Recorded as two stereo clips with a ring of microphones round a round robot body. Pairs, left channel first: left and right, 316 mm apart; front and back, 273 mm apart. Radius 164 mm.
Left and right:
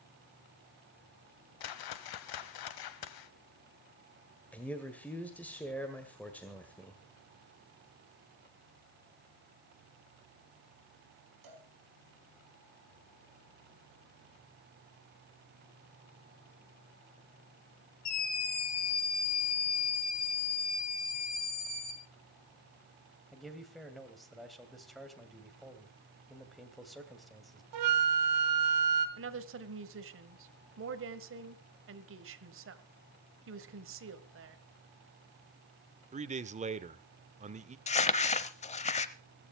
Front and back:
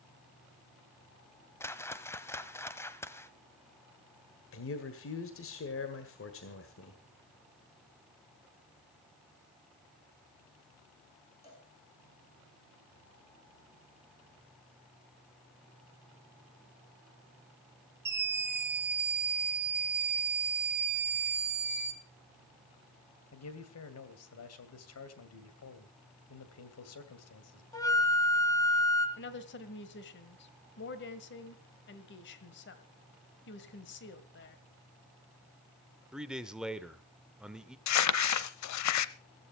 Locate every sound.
1.6 s a whoosh: 80° left, 1.1 m
4.5 s a man speaking: 5° left, 1.7 m
11.4 s a cowbell: 70° right, 5 m
18.1 s a scream: 130° left, 5 m
23.3 s a man speaking: straight ahead, 2.5 m
27.7 s a flute: 80° right, 1.6 m
29.2 s a woman speaking: 45° right, 1.5 m
36.1 s a man speaking: 95° right, 0.8 m
37.9 s crumpling: 20° left, 0.7 m